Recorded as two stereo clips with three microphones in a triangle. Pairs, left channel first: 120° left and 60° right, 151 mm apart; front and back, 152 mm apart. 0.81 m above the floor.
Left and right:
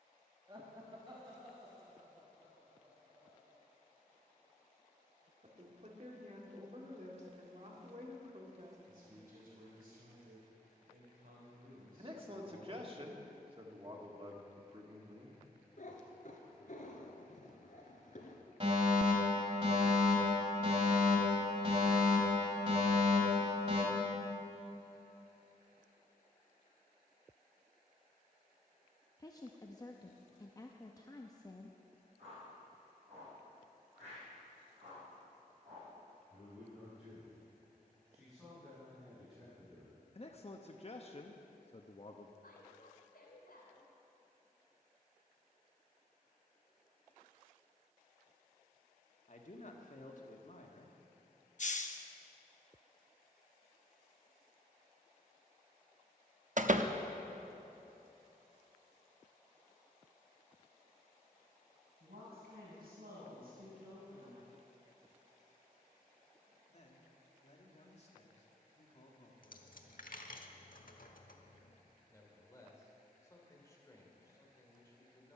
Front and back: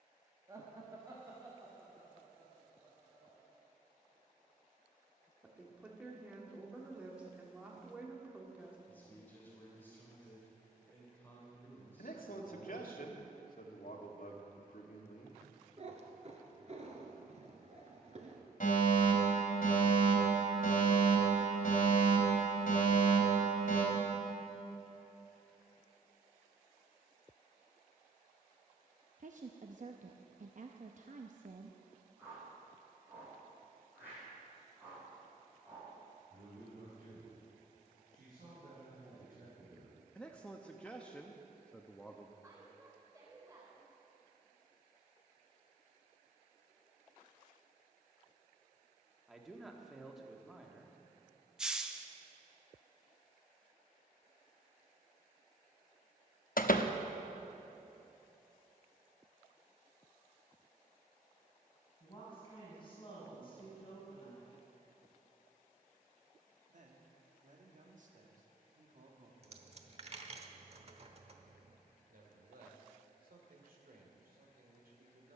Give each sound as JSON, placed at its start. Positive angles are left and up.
{"t": 0.5, "sound": "laughter", "azimuth_deg": -115, "distance_m": 1.3}
{"t": 5.4, "sound": "a woman speaking", "azimuth_deg": -100, "distance_m": 1.9}
{"t": 8.9, "sound": "a man speaking", "azimuth_deg": -80, "distance_m": 3.0}
{"t": 12.0, "sound": "a man speaking", "azimuth_deg": -10, "distance_m": 1.8}
{"t": 15.8, "sound": "a cat meowing", "azimuth_deg": 140, "distance_m": 1.8}
{"t": 18.6, "sound": "a fire alarm", "azimuth_deg": -20, "distance_m": 4.0}
{"t": 29.2, "sound": "a woman speaking", "azimuth_deg": 180, "distance_m": 0.7}
{"t": 32.2, "sound": "a whoosh", "azimuth_deg": -105, "distance_m": 6.0}
{"t": 36.3, "sound": "a man speaking", "azimuth_deg": -150, "distance_m": 5.5}
{"t": 40.1, "sound": "a man speaking", "azimuth_deg": 80, "distance_m": 0.8}
{"t": 42.4, "sound": "a woman speaking", "azimuth_deg": 110, "distance_m": 3.0}
{"t": 49.3, "sound": "a man speaking", "azimuth_deg": 90, "distance_m": 1.4}
{"t": 51.6, "sound": "a hiss", "azimuth_deg": 95, "distance_m": 0.7}
{"t": 56.6, "sound": "a door slam", "azimuth_deg": -25, "distance_m": 0.7}
{"t": 62.0, "sound": "a woman speaking", "azimuth_deg": -60, "distance_m": 4.5}
{"t": 66.7, "sound": "a man speaking", "azimuth_deg": 155, "distance_m": 1.8}
{"t": 69.4, "sound": "a dropped coin", "azimuth_deg": 135, "distance_m": 1.0}
{"t": 72.1, "sound": "a man speaking", "azimuth_deg": -170, "distance_m": 2.5}